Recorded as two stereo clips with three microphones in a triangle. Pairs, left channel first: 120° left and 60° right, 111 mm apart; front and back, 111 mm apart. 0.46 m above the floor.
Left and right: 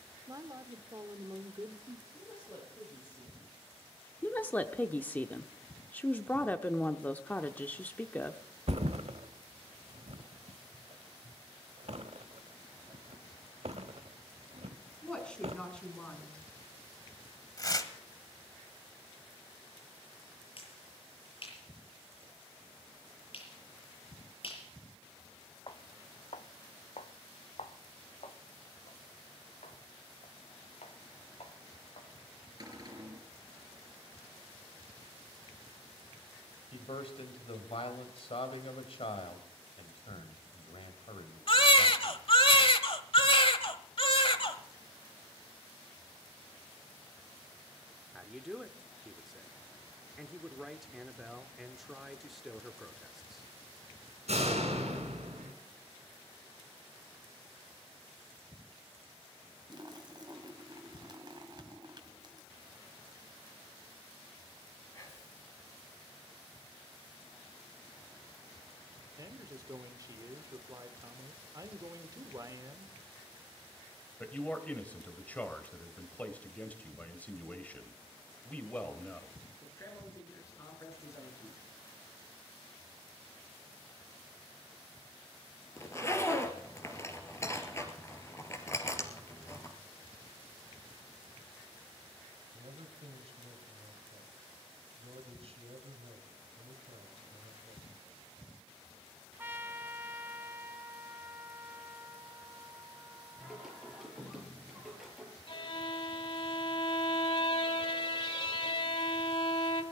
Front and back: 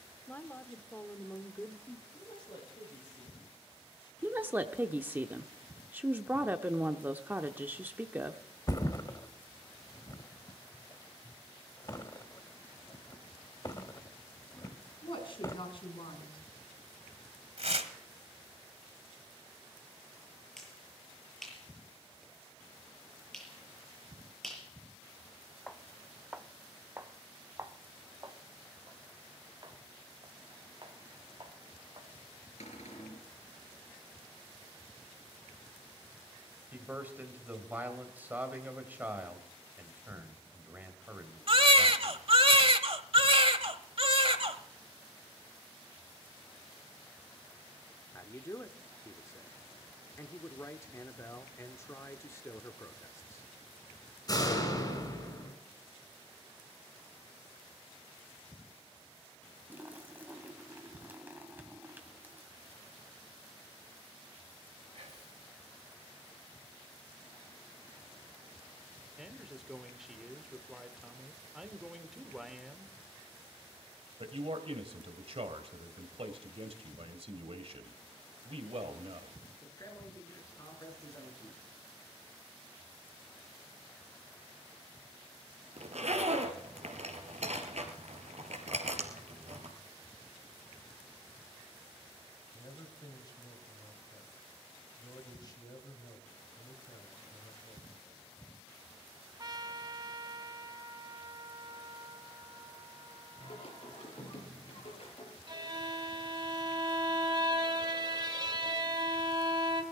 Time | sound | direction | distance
0.3 | a woman speaking | 60° right | 1.0 m
2.1 | a woman speaking | 50° left | 10 m
4.2 | a woman speaking | 155° left | 0.7 m
8.7 | a thud | 55° right | 0.9 m
15.0 | a woman speaking | 40° left | 4 m
17.6 | tearing paper | 170° left | 1.9 m
20.6 | a finger snap | 85° left | 8 m
25.7 | footsteps | 85° left | 1.0 m
32.6 | a cupboard door | 10° right | 4.5 m
36.7 | a man speaking | 110° left | 2.5 m
41.5 | a baby crying | 150° left | 1.2 m
48.1 | a man speaking | 25° left | 0.9 m
54.3 | a door slam | 50° right | 4 m
59.7 | a splash | 110° right | 2.5 m
64.9 | whispering | straight behind | 4 m
69.2 | a man speaking | 95° right | 1.2 m
74.2 | a man speaking | 165° right | 1.9 m
79.6 | a man speaking | 55° left | 5.5 m
85.8 | a zipper | 175° right | 3 m
92.5 | a man speaking | 45° right | 3 m
99.4 | a trumpet | 130° right | 1.0 m
103.4 | singing | 25° left | 6 m
105.5 | a violin | 140° left | 1.3 m